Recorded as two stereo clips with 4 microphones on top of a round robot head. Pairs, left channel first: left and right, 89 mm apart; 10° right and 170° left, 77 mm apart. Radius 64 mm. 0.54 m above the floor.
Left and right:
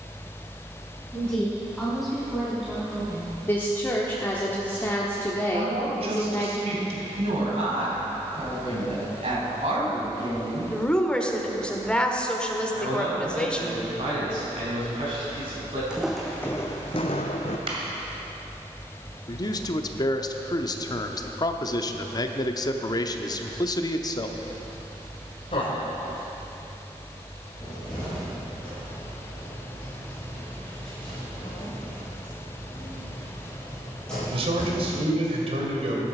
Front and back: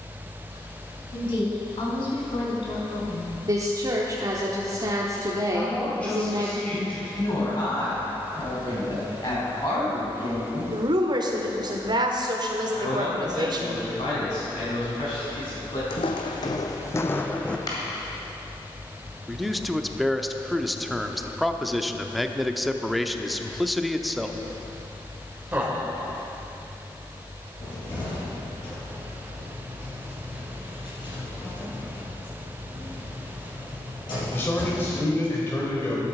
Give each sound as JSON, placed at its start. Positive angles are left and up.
{"t": 1.1, "sound": "a woman speaking", "azimuth_deg": 5, "distance_m": 4.5}
{"t": 3.5, "sound": "a woman speaking", "azimuth_deg": 150, "distance_m": 1.4}
{"t": 5.5, "sound": "a woman speaking", "azimuth_deg": -85, "distance_m": 3.0}
{"t": 7.2, "sound": "a woman speaking", "azimuth_deg": -65, "distance_m": 4.5}
{"t": 10.7, "sound": "a woman speaking", "azimuth_deg": 170, "distance_m": 1.7}
{"t": 12.7, "sound": "a man speaking", "azimuth_deg": -50, "distance_m": 5.0}
{"t": 15.9, "sound": "footsteps", "azimuth_deg": -10, "distance_m": 1.4}
{"t": 17.7, "sound": "a clap", "azimuth_deg": -55, "distance_m": 2.0}
{"t": 19.3, "sound": "a man speaking", "azimuth_deg": 80, "distance_m": 0.9}
{"t": 25.5, "sound": "laughter", "azimuth_deg": 100, "distance_m": 2.0}
{"t": 27.6, "sound": "a cupboard door", "azimuth_deg": 5, "distance_m": 5.0}
{"t": 34.3, "sound": "a man speaking", "azimuth_deg": -75, "distance_m": 2.5}